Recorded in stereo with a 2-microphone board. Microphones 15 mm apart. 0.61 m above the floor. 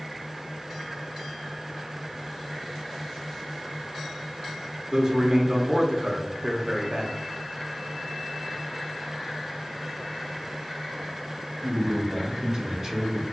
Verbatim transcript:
Those who remained on board the cutter fared very bad. You will go back into the cherry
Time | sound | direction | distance
4.9 | a man speaking | 35° right (ahead or behind) | 0.7 m
11.6 | a man speaking | 25° right (ahead or behind) | 1.1 m